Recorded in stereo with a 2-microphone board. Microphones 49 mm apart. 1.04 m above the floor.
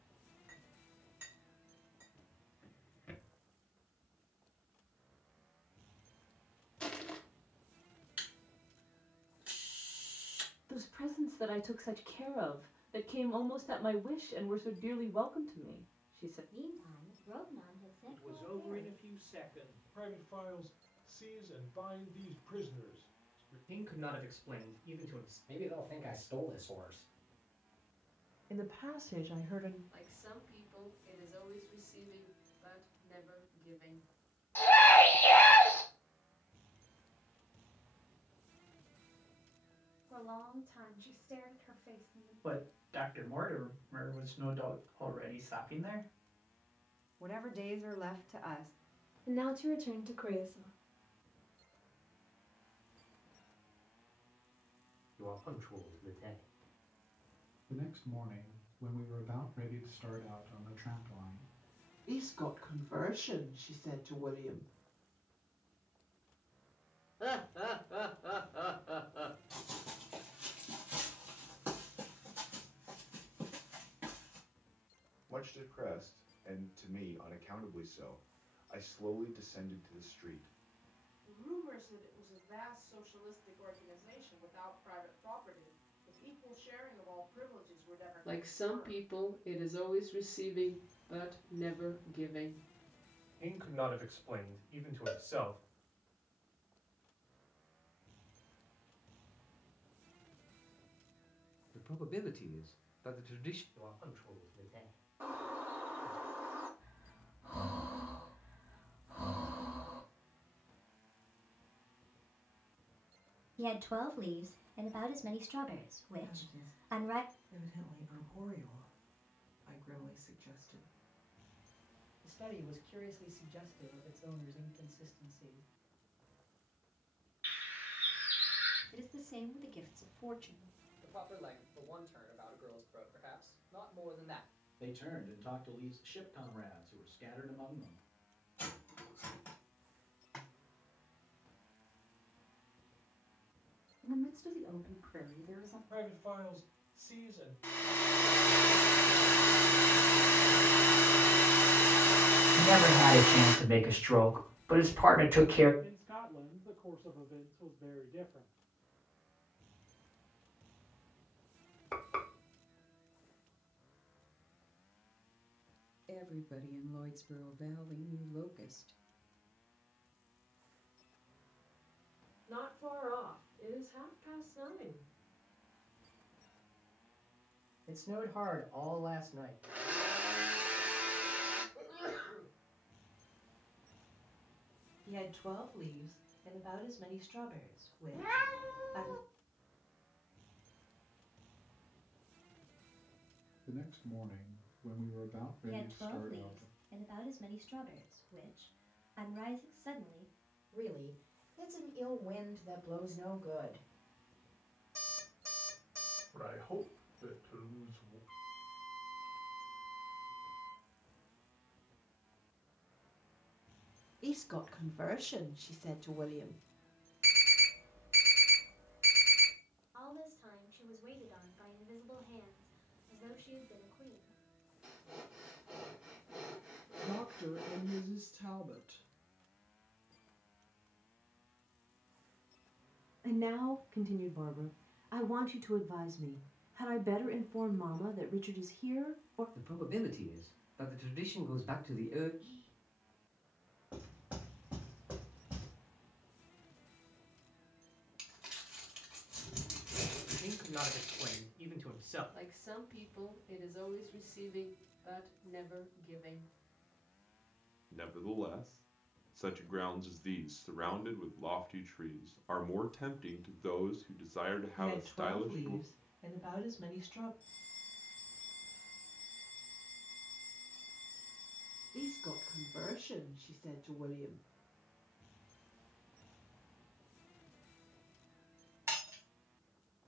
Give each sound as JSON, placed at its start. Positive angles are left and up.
{"t": 0.5, "sound": "a clink", "side_deg": -45, "distance_m": 1.9}
{"t": 2.1, "sound": "a drawer", "side_deg": 40, "distance_m": 0.8}
{"t": 6.8, "sound": "crushing", "side_deg": 15, "distance_m": 0.6}
{"t": 8.2, "sound": "a camera shutter", "side_deg": -35, "distance_m": 2.0}
{"t": 10.7, "sound": "a woman speaking", "side_deg": -60, "distance_m": 1.8}
{"t": 16.5, "sound": "a woman speaking", "side_deg": -30, "distance_m": 1.6}
{"t": 18.1, "sound": "a man speaking", "side_deg": -30, "distance_m": 1.0}
{"t": 19.9, "sound": "a man speaking", "side_deg": 20, "distance_m": 0.8}
{"t": 23.7, "sound": "a man speaking", "side_deg": -85, "distance_m": 2.5}
{"t": 25.5, "sound": "a man speaking", "side_deg": -50, "distance_m": 1.3}
{"t": 28.5, "sound": "a woman speaking", "side_deg": -65, "distance_m": 0.6}
{"t": 29.9, "sound": "a woman speaking", "side_deg": -50, "distance_m": 2.5}
{"t": 34.5, "sound": "a scream", "side_deg": 45, "distance_m": 0.9}
{"t": 40.1, "sound": "a woman speaking", "side_deg": -55, "distance_m": 2.0}
{"t": 42.4, "sound": "a man speaking", "side_deg": -80, "distance_m": 1.7}
{"t": 47.2, "sound": "a woman speaking", "side_deg": -10, "distance_m": 0.8}
{"t": 49.3, "sound": "a woman speaking", "side_deg": -25, "distance_m": 1.3}
{"t": 55.2, "sound": "a man speaking", "side_deg": -85, "distance_m": 2.0}
{"t": 57.7, "sound": "a man speaking", "side_deg": -55, "distance_m": 1.3}
{"t": 62.1, "sound": "a woman speaking", "side_deg": -45, "distance_m": 1.8}
{"t": 67.2, "sound": "laughter", "side_deg": 10, "distance_m": 1.2}
{"t": 69.5, "sound": "running footsteps", "side_deg": 0, "distance_m": 1.2}
{"t": 75.3, "sound": "a man speaking", "side_deg": -65, "distance_m": 2.5}
{"t": 81.3, "sound": "a woman speaking", "side_deg": -65, "distance_m": 2.5}
{"t": 88.2, "sound": "a woman speaking", "side_deg": 15, "distance_m": 1.1}
{"t": 93.4, "sound": "a man speaking", "side_deg": -50, "distance_m": 3.0}
{"t": 95.1, "sound": "a cowbell", "side_deg": 25, "distance_m": 0.5}
{"t": 101.7, "sound": "a man speaking", "side_deg": 25, "distance_m": 0.7}
{"t": 103.8, "sound": "a man speaking", "side_deg": -25, "distance_m": 1.8}
{"t": 105.2, "sound": "a bird", "side_deg": -50, "distance_m": 1.2}
{"t": 106.8, "sound": "breathing", "side_deg": -45, "distance_m": 2.0}
{"t": 113.6, "sound": "a woman speaking", "side_deg": -60, "distance_m": 1.2}
{"t": 116.2, "sound": "a woman speaking", "side_deg": -45, "distance_m": 3.0}
{"t": 122.2, "sound": "a man speaking", "side_deg": -25, "distance_m": 1.6}
{"t": 127.4, "sound": "a bird", "side_deg": -45, "distance_m": 1.0}
{"t": 128.9, "sound": "a woman speaking", "side_deg": 10, "distance_m": 0.8}
{"t": 131.0, "sound": "a man speaking", "side_deg": -70, "distance_m": 1.7}
{"t": 134.8, "sound": "a man speaking", "side_deg": -15, "distance_m": 1.4}
{"t": 138.6, "sound": "cutlery clinking", "side_deg": 35, "distance_m": 1.1}
{"t": 140.3, "sound": "a splash", "side_deg": 5, "distance_m": 1.4}
{"t": 144.0, "sound": "a woman speaking", "side_deg": -60, "distance_m": 2.5}
{"t": 145.9, "sound": "a man speaking", "side_deg": -70, "distance_m": 2.5}
{"t": 147.6, "sound": "a hair dryer", "side_deg": 45, "distance_m": 1.0}
{"t": 152.6, "sound": "a man speaking", "side_deg": -50, "distance_m": 2.5}
{"t": 155.8, "sound": "a man speaking", "side_deg": -40, "distance_m": 3.0}
{"t": 161.9, "sound": "frying", "side_deg": 15, "distance_m": 1.1}
{"t": 166.1, "sound": "a woman speaking", "side_deg": -5, "distance_m": 0.7}
{"t": 172.5, "sound": "a woman speaking", "side_deg": -65, "distance_m": 3.0}
{"t": 177.9, "sound": "a man speaking", "side_deg": -75, "distance_m": 1.2}
{"t": 179.6, "sound": "a blender", "side_deg": -30, "distance_m": 0.5}
{"t": 181.8, "sound": "a sneeze", "side_deg": -10, "distance_m": 1.6}
{"t": 185.1, "sound": "a woman speaking", "side_deg": -30, "distance_m": 1.7}
{"t": 188.1, "sound": "a cat meowing", "side_deg": -25, "distance_m": 0.8}
{"t": 193.7, "sound": "a man speaking", "side_deg": -85, "distance_m": 3.0}
{"t": 195.7, "sound": "a woman speaking", "side_deg": -85, "distance_m": 3.0}
{"t": 200.7, "sound": "a woman speaking", "side_deg": -65, "distance_m": 1.8}
{"t": 204.9, "sound": "an alarm clock", "side_deg": -75, "distance_m": 2.0}
{"t": 206.3, "sound": "a man speaking", "side_deg": -45, "distance_m": 3.0}
{"t": 208.3, "sound": "a trumpet", "side_deg": 10, "distance_m": 0.7}
{"t": 214.2, "sound": "a woman speaking", "side_deg": 0, "distance_m": 0.7}
{"t": 217.2, "sound": "an alarm", "side_deg": -70, "distance_m": 2.5}
{"t": 219.9, "sound": "a woman speaking", "side_deg": -75, "distance_m": 2.5}
{"t": 224.8, "sound": "breathing", "side_deg": -20, "distance_m": 1.1}
{"t": 227.0, "sound": "a woman speaking", "side_deg": -40, "distance_m": 0.6}
{"t": 233.2, "sound": "a woman speaking", "side_deg": -70, "distance_m": 0.7}
{"t": 239.6, "sound": "a man speaking", "side_deg": -60, "distance_m": 1.5}
{"t": 242.4, "sound": "whispering", "side_deg": -30, "distance_m": 0.6}
{"t": 243.9, "sound": "knocking", "side_deg": -35, "distance_m": 2.0}
{"t": 248.2, "sound": "crumpling", "side_deg": -20, "distance_m": 1.7}
{"t": 250.4, "sound": "a man speaking", "side_deg": -35, "distance_m": 0.9}
{"t": 252.3, "sound": "a woman speaking", "side_deg": -45, "distance_m": 3.0}
{"t": 257.9, "sound": "a man speaking", "side_deg": 5, "distance_m": 0.5}
{"t": 264.8, "sound": "a woman speaking", "side_deg": -25, "distance_m": 1.6}
{"t": 267.4, "sound": "a bell", "side_deg": 25, "distance_m": 1.2}
{"t": 271.9, "sound": "a woman speaking", "side_deg": -15, "distance_m": 1.2}
{"t": 278.9, "sound": "breaking glass", "side_deg": -70, "distance_m": 1.3}